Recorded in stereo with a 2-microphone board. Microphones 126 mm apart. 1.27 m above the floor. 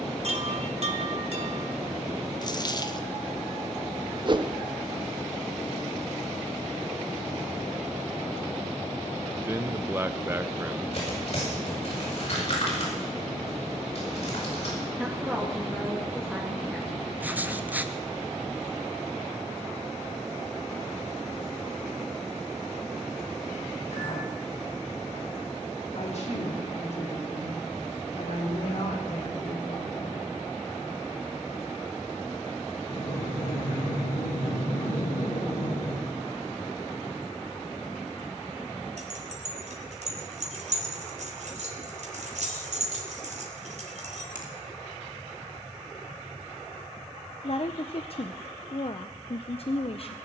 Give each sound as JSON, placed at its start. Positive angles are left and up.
{"t": 0.2, "sound": "a chime", "side_deg": -55, "distance_m": 1.7}
{"t": 2.4, "sound": "a dropped coin", "side_deg": 30, "distance_m": 0.8}
{"t": 4.2, "sound": "a whoosh", "side_deg": -40, "distance_m": 0.6}
{"t": 9.3, "sound": "a man speaking", "side_deg": -20, "distance_m": 0.5}
{"t": 10.9, "sound": "tearing paper", "side_deg": 55, "distance_m": 6.5}
{"t": 15.0, "sound": "a woman speaking", "side_deg": -10, "distance_m": 2.5}
{"t": 17.2, "sound": "writing", "side_deg": -15, "distance_m": 0.7}
{"t": 23.9, "sound": "a clink", "side_deg": 60, "distance_m": 7.0}
{"t": 25.9, "sound": "a woman speaking", "side_deg": 60, "distance_m": 3.5}
{"t": 32.9, "sound": "breathing", "side_deg": 85, "distance_m": 8.5}
{"t": 39.0, "sound": "keys jangling", "side_deg": -65, "distance_m": 2.5}
{"t": 44.4, "sound": "a finger snap", "side_deg": 80, "distance_m": 2.0}
{"t": 47.4, "sound": "a woman speaking", "side_deg": 50, "distance_m": 0.6}